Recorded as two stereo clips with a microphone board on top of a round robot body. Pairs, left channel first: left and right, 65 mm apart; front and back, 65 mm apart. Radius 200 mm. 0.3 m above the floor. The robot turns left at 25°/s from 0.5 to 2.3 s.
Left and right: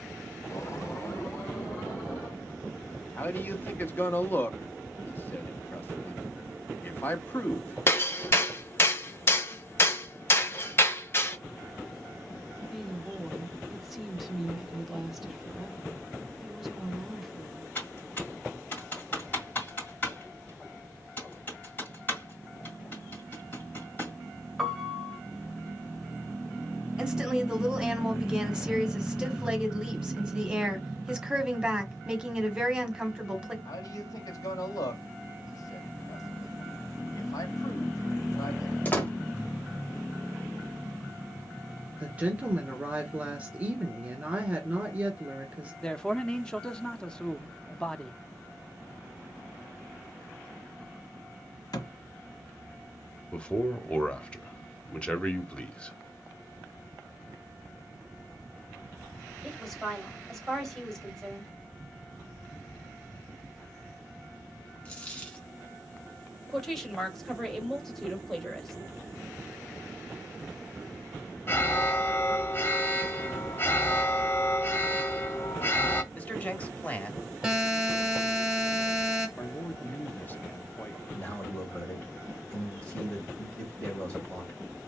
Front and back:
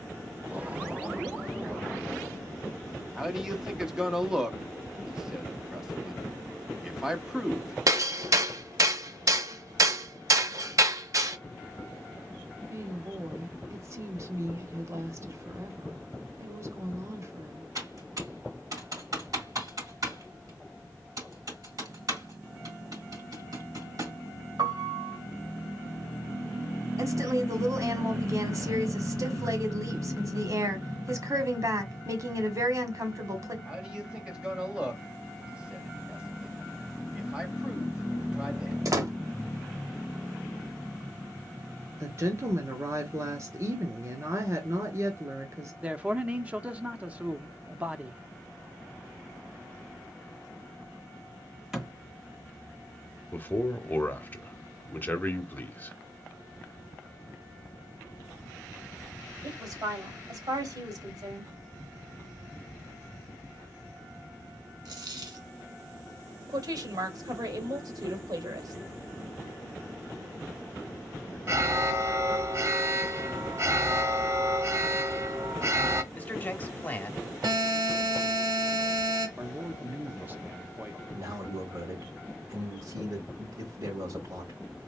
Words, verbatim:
How do you think it's gonna look, he said impressively, if I prove Being a boy, it seemed to me it had lasted forever. It was going on forever. Instantly, the little animal began a series of stiff-legged leaps into the air, his curving back making it a very uncomfortable place. How do you think it's going to look, he said impressively, if I prove that I can... The gentleman arrived last evening, and I had not yet learned his... Therefore, an angel does not assume a body. Before or after, whichever you please. It was final, as far as he was concerned. Quotation marks cover a multitude of plagiarists. Mister Jenks' plan. My lord knew this man quite well. Now you have heard it, and you will see that if there was a plot,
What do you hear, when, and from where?
3.2 s a man speaking: 105° left, 1.2 m
7.9 s hammering: 145° left, 0.7 m
12.7 s a woman speaking: 175° right, 1.5 m
17.8 s typing on a keyboard: 155° left, 3.5 m
24.6 s a piano: 175° right, 1.8 m
27.0 s a woman speaking: 165° right, 1.8 m
33.6 s a man speaking: 105° left, 2 m
38.9 s a door slam: 150° left, 1.8 m
42.0 s a woman speaking: 150° right, 1.7 m
45.8 s a man speaking: 150° left, 0.9 m
51.7 s a thud: 95° left, 1.7 m
53.3 s a man speaking: 30° left, 1.4 m
59.4 s a woman speaking: 175° left, 3 m
64.8 s a dropped coin: 165° left, 1.3 m
66.5 s a woman speaking: 175° left, 2 m
71.5 s an alarm: 140° left, 0.9 m
76.1 s a man speaking: 45° left, 1.5 m
77.4 s a buzzer: 170° right, 1.5 m
79.4 s a man speaking: 135° left, 1.0 m
81.1 s a man speaking: 155° left, 3 m